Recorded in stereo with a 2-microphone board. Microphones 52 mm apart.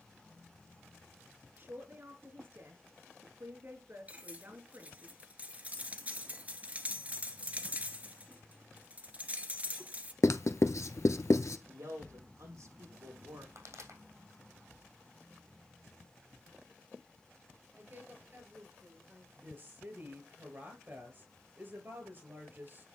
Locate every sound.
1.6 s a man speaking: 45° right (ahead or behind), 3 m
4.1 s cutlery clinking: 30° right (ahead or behind), 1.2 m
10.2 s writing: 70° left (ahead or behind), 0.7 m
11.7 s a man speaking: 75° right (ahead or behind), 6.5 m
13.6 s a pop: 70° right (ahead or behind), 3 m
17.8 s a woman speaking: 45° right (ahead or behind), 3.5 m
19.4 s a woman speaking: 45° right (ahead or behind), 3.5 m